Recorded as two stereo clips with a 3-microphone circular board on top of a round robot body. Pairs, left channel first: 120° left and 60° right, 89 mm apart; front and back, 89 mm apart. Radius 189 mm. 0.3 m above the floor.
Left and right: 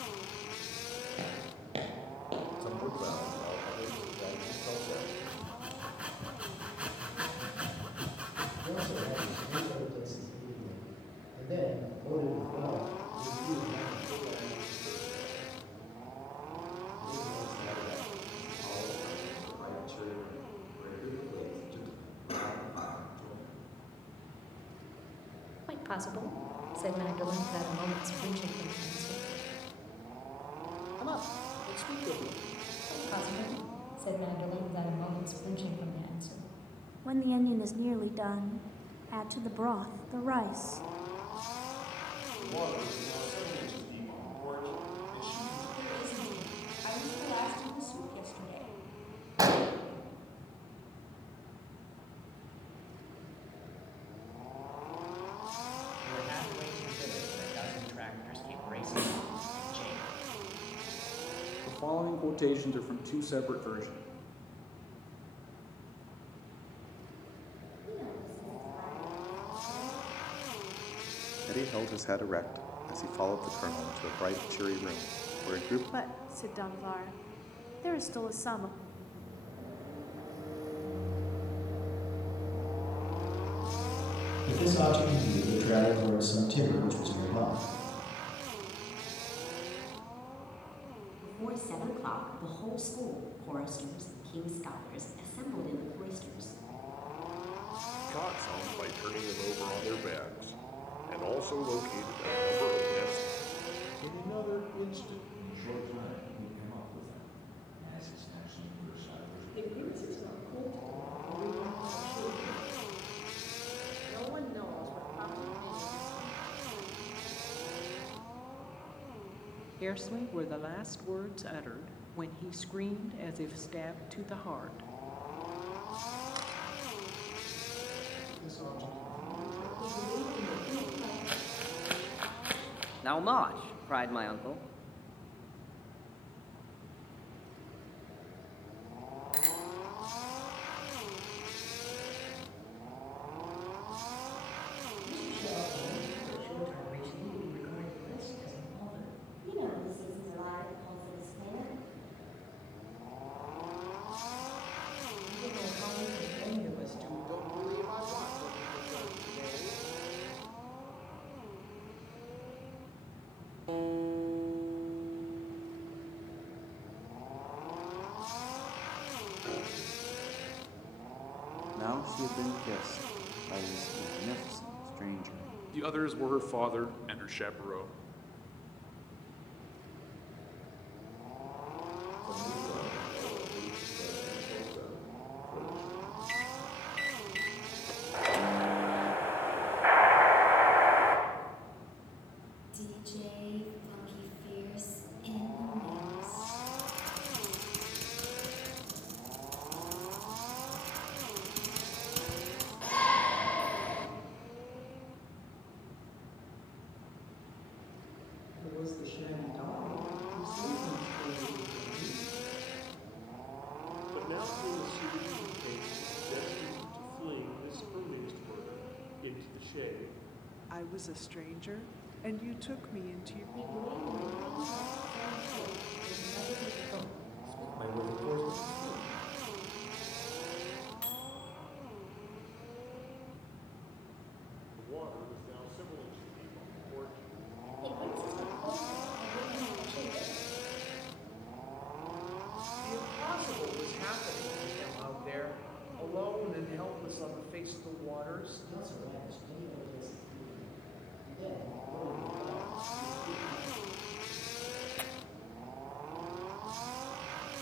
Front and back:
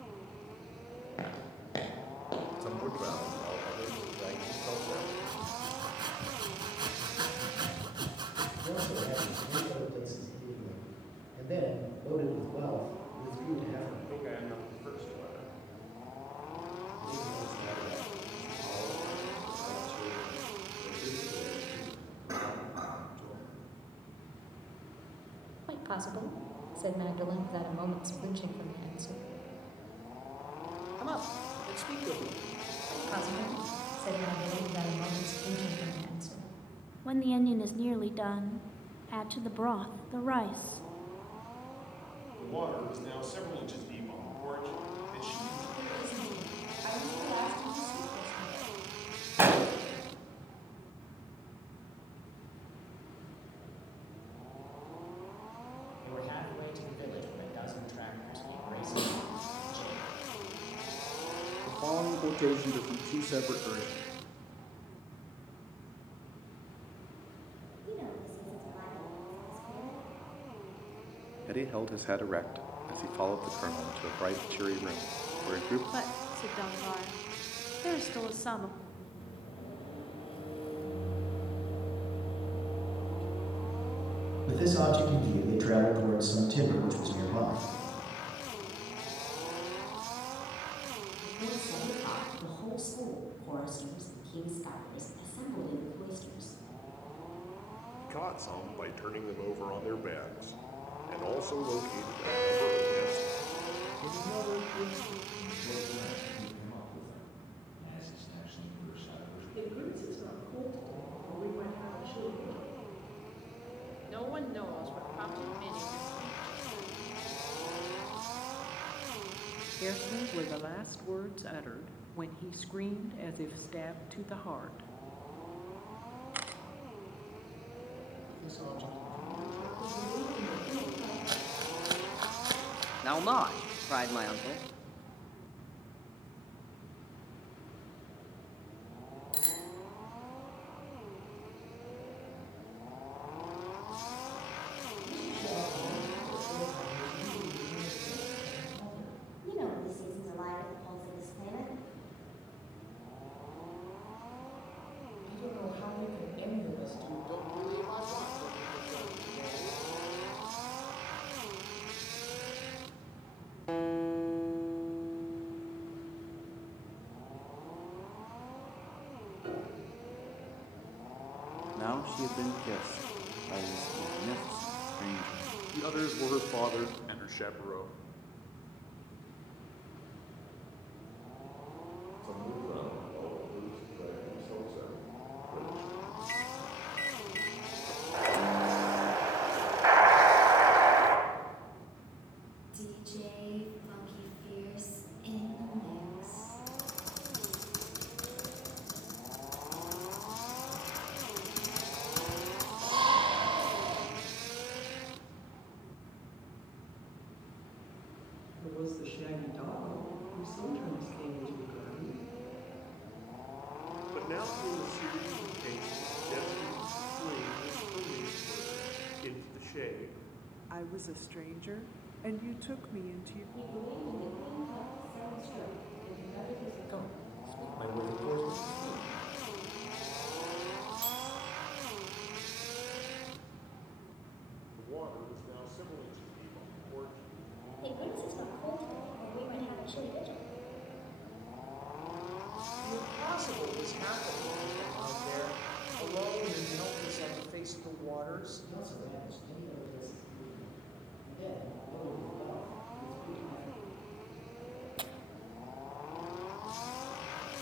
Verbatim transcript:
Some wood valves are available to agriculture. We also have this three other places here. And then, loaded with wells, we do have a program of the Quite possible, said Magdalene without a moment's flinching from the answer. Come up, let's speak with you. Possible, said Magdalene without a moment's flinching from the answer. When the onion is nearly done, add to the broth the rice. The water is now seven inches deep on the porch. It should be clear as moon. I was the last of the soup yesterday. We were halfway to the village when a dozen tractors came racing along the chain. The following quotations are from two separate versions. Eddie held his head erect as he followed the colonel into a bright, cheery room where a group... But, said Dunbar, there is still a sum of... With this object in view, they traveled towards some timber which was nearby. Before seven o'clock, the whole school, choristers, king's scholars, assembled in the cloisters. Caught some by turning them over on their backs, and also located a number of nests. In another instance, George Grant came up with them, as his national English language. It really is not cold, or we might have children. No one knows what prompted many. Scarcely were the last words uttered when he screamed as if stabbed to the heart. This object. Now march, cried my uncle. You know the seasons are live at the pulse of this planet. I don't know how we can any of us two don't believe I want what we've done today. Now she had been kissed by this magnificent stranger. The others were her father and her chaperone. D J Funky Fierce in the mix. There was the shaggy dog who sometimes played with the But now came a series of cases destined to fling this police murder into the shade. I was a stranger, and you took me into your... He believed in the king's last son was never difficult. Speak my way, of course. The water was now several inches deep on the porch. Hey, Prince is not cold, and we might have a chilly dinner. The impossible was happening to them out there, alone and helpless on the face of the waters. He also ravished many other places. And then, loaded with wells,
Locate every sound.
1.2 s footsteps: 55° right, 4 m; by 2.5 s 50° right, 4.5 m
2.6 s a man speaking: 95° left, 2.5 m
5.3 s sawing: 140° right, 1.1 m
8.6 s a man speaking: 110° right, 7.5 m
14.1 s a man speaking: 90° right, 2.5 m
17.0 s a man speaking: 160° left, 4.5 m
22.3 s a cough: 120° left, 7 m
25.7 s a woman speaking: 150° right, 2 m
31.0 s a man speaking: 90° left, 1.5 m
32.9 s a woman speaking: 95° left, 3 m
37.0 s a woman speaking: 55° right, 1.0 m
42.4 s a man speaking: 85° left, 3.5 m
45.8 s a woman speaking: 145° left, 3 m
49.4 s an explosion: 110° right, 1.4 m
56.0 s a man speaking: 40° left, 3.5 m
59.0 s a snare drum: 5° left, 2.5 m
61.7 s a man speaking: 145° left, 1.1 m
67.8 s a woman speaking: 120° right, 6.5 m
71.5 s a man speaking: 125° left, 0.9 m
75.9 s a woman speaking: 75° left, 1.3 m
78.8 s a microwave: 10° right, 2 m
84.5 s a man speaking: 135° left, 6 m
91.2 s a woman speaking: 40° left, 4.5 m
98.0 s a man speaking: 55° left, 1.3 m
102.2 s a violin: 125° right, 1.6 m
104.0 s a man speaking: 140° left, 1.5 m
105.4 s a man speaking: 20° right, 3.5 m
109.5 s a woman speaking: 105° left, 7 m
114.1 s a woman speaking: 100° right, 2 m
119.8 s a woman speaking: 50° left, 1.3 m
126.3 s a camera shutter: 110° right, 0.6 m
128.3 s a man speaking: 165° left, 4 m
129.8 s a woman speaking: 60° left, 5 m
131.3 s crumpling: 135° right, 1.0 m
133.0 s a man speaking: 65° left, 1.1 m
139.3 s a bicycle bell: 20° left, 2 m
145.1 s a man speaking: 35° left, 8 m
149.4 s a woman speaking: 60° right, 3 m
155.3 s a woman speaking: 40° left, 4 m
157.3 s a woman speaking: 20° right, 2.0 m
163.7 s a guitar: 80° right, 0.7 m
169.4 s a piano: 150° right, 3.5 m
171.8 s a man speaking: 45° right, 1.1 m
175.7 s a man speaking: 25° left, 1.2 m
182.2 s a man speaking: 140° left, 2.5 m
186.3 s a microwave: 20° left, 0.8 m
188.1 s an explosion: 125° right, 2.5 m
192.7 s a woman speaking: 100° left, 5.5 m
196.7 s typing on a keyboard: 55° right, 1.1 m
202.8 s a shout: 165° right, 2 m
208.6 s a woman speaking: 80° left, 5.5 m
214.1 s a man speaking: 55° right, 1.9 m
220.7 s a woman speaking: 155° right, 1.0 m
223.5 s a woman speaking: 55° left, 6.5 m
226.9 s a man speaking: 25° right, 2.5 m
231.0 s a microwave: 160° right, 2.5 m
234.8 s a man speaking: 135° right, 1.8 m
237.8 s a woman speaking: 25° right, 3 m
242.8 s a woman speaking: 135° right, 2 m
248.7 s a man speaking: 25° right, 5 m
255.0 s tearing paper: 170° right, 0.9 m